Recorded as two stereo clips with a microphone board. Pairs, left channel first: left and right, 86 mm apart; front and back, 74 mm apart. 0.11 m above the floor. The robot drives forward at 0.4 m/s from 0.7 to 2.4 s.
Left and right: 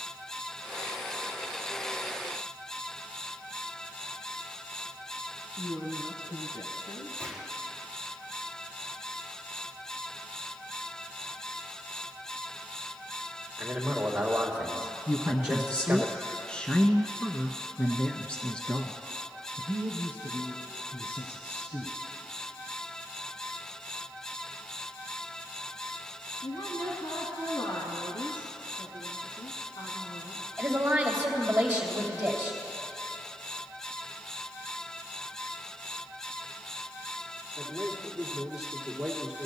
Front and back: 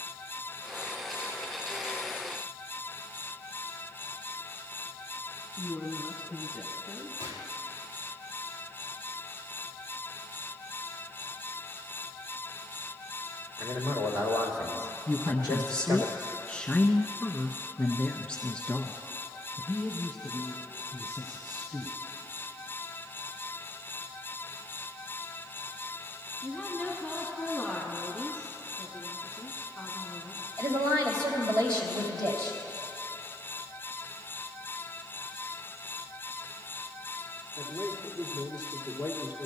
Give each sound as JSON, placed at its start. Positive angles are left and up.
{"t": 5.6, "sound": "a woman speaking", "azimuth_deg": 105, "distance_m": 2.5}
{"t": 7.2, "sound": "a gunshot", "azimuth_deg": 180, "distance_m": 4.0}
{"t": 13.6, "sound": "a man speaking", "azimuth_deg": -170, "distance_m": 3.5}
{"t": 15.1, "sound": "a woman speaking", "azimuth_deg": 40, "distance_m": 1.3}
{"t": 19.6, "sound": "a man speaking", "azimuth_deg": 100, "distance_m": 2.5}
{"t": 26.4, "sound": "a woman speaking", "azimuth_deg": 100, "distance_m": 3.5}
{"t": 30.6, "sound": "a woman speaking", "azimuth_deg": -160, "distance_m": 3.0}
{"t": 37.6, "sound": "a man speaking", "azimuth_deg": -165, "distance_m": 2.0}